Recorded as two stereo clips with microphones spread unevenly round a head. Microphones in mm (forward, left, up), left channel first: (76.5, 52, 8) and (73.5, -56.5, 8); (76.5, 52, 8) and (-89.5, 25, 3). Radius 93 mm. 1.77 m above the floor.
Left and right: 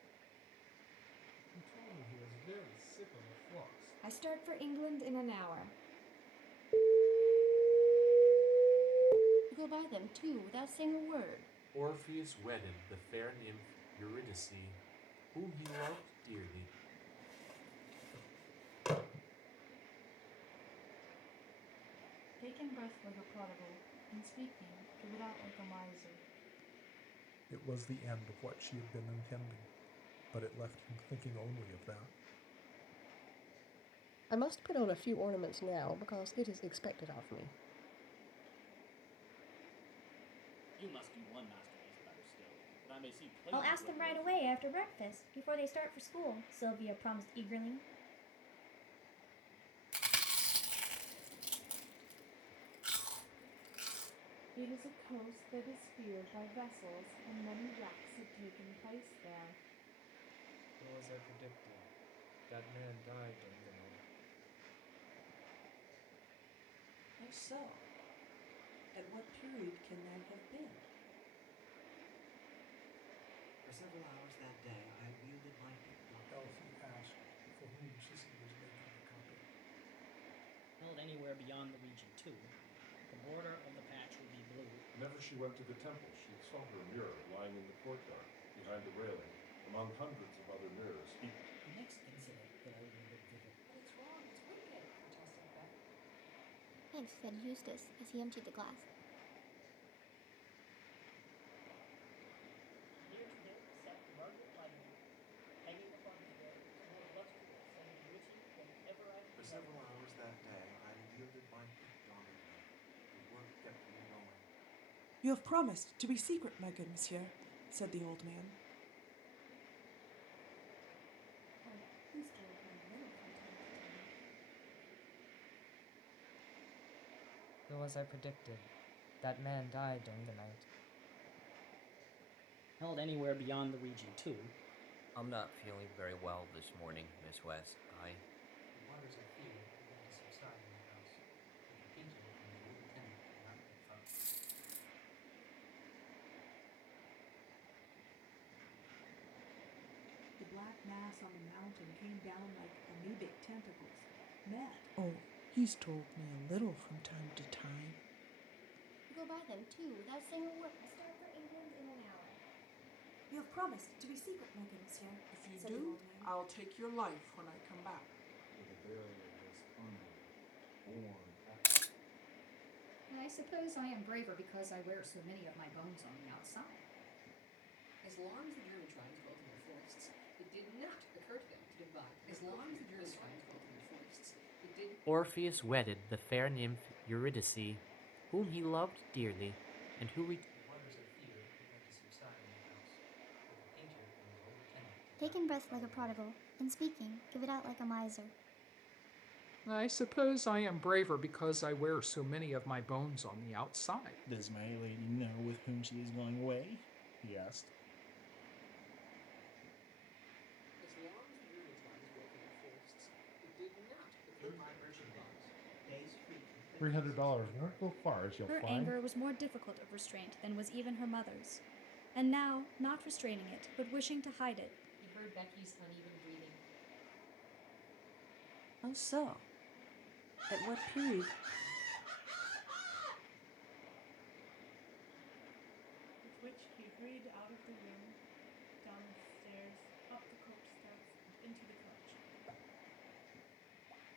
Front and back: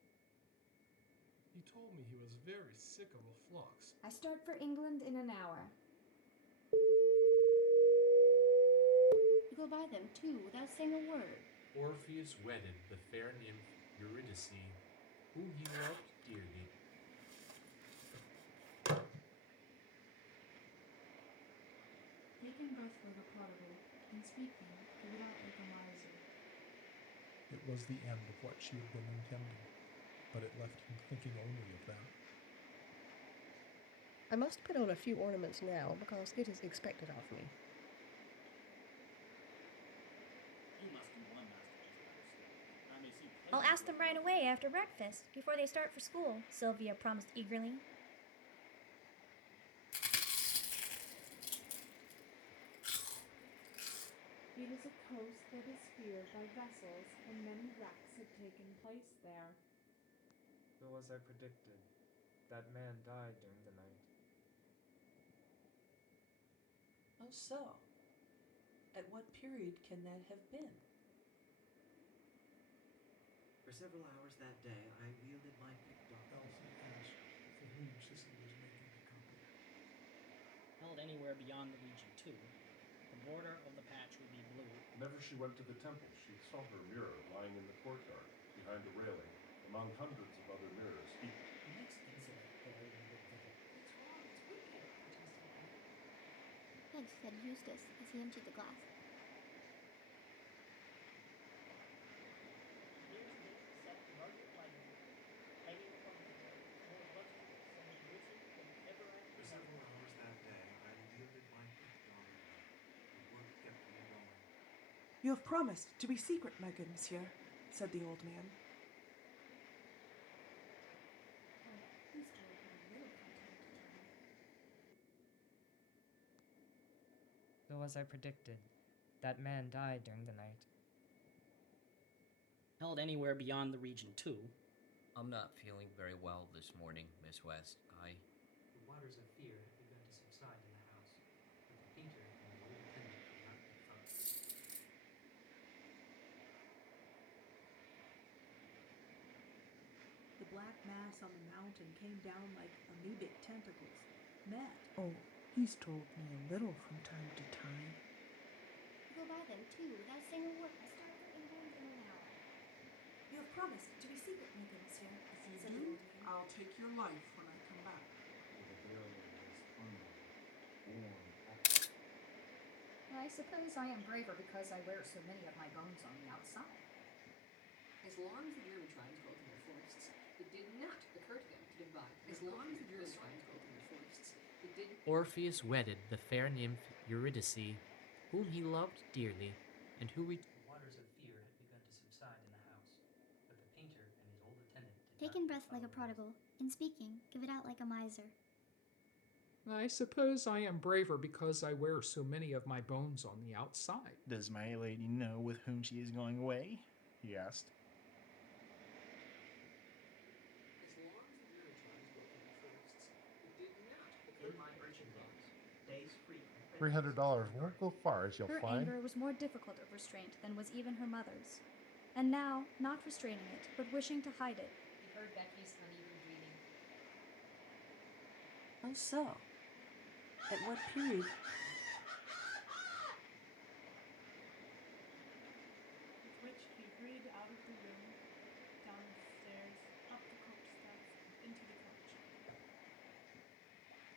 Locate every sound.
1.5 s a man speaking: 155° left, 1.2 m
4.0 s a woman speaking: 60° right, 1.4 m
6.7 s an alarm: 175° left, 1.2 m
9.5 s a woman speaking: 50° right, 1.3 m
11.7 s a man speaking: 30° right, 2.5 m
15.7 s a zipper: straight behind, 1.2 m
22.4 s a woman speaking: 15° right, 3 m
27.5 s a man speaking: 30° left, 0.8 m
34.3 s a woman speaking: 45° left, 0.6 m
40.8 s a man speaking: straight ahead, 3.5 m
43.5 s a woman speaking: 145° left, 0.7 m
49.9 s chewing: 10° right, 3 m
54.6 s a woman speaking: 55° right, 1.5 m
60.8 s a man speaking: 95° right, 1.4 m
67.2 s a woman speaking: 110° right, 3 m
73.7 s a man speaking: 105° right, 5.5 m
76.3 s a man speaking: 20° right, 3.5 m
80.8 s a man speaking: 115° right, 1.0 m
84.9 s a man speaking: 75° right, 4.5 m
91.7 s a man speaking: 70° right, 1.7 m
93.7 s a woman speaking: 60° right, 7.5 m
96.9 s a woman speaking: 55° right, 1.0 m
103.0 s a man speaking: 70° right, 7 m
109.4 s a man speaking: 40° right, 4 m
115.2 s a woman speaking: 85° right, 0.8 m
121.7 s a woman speaking: 40° right, 3.5 m
127.7 s a man speaking: 45° left, 0.7 m
132.8 s a man speaking: 155° right, 0.7 m
135.2 s a man speaking: 15° left, 0.8 m
138.7 s a man speaking: 60° right, 7.5 m
144.1 s a dropped coin: 110° right, 1.8 m
150.4 s a woman speaking: 130° right, 2.5 m
155.0 s a woman speaking: 70° right, 0.6 m
159.1 s a woman speaking: 45° right, 2 m
160.8 s a woman speaking: 110° right, 3.5 m
163.3 s a woman speaking: 35° right, 2.5 m
165.3 s a woman speaking: 5° right, 3 m
168.6 s a man speaking: 75° right, 4 m
171.6 s a camera shutter: 25° left, 0.7 m
173.1 s a woman speaking: 90° right, 2.5 m
178.0 s a man speaking: 105° right, 6 m
182.3 s a man speaking: 110° right, 4 m
185.1 s a man speaking: 15° left, 0.6 m
190.5 s a man speaking: 60° right, 7 m
195.2 s a woman speaking: 30° right, 0.9 m
199.7 s a woman speaking: 10° left, 0.6 m
204.3 s a man speaking: 90° left, 0.6 m
210.8 s a man speaking: 45° right, 5 m
214.4 s a man speaking: 105° right, 6 m
216.8 s a man speaking: 125° left, 0.6 m
218.5 s a woman speaking: 75° right, 0.8 m
225.0 s a woman speaking: 65° right, 6 m
228.8 s a woman speaking: 110° right, 0.7 m
230.4 s laughter: 55° right, 3.5 m
236.2 s a woman speaking: 115° right, 3 m
242.5 s a pop: 40° right, 4 m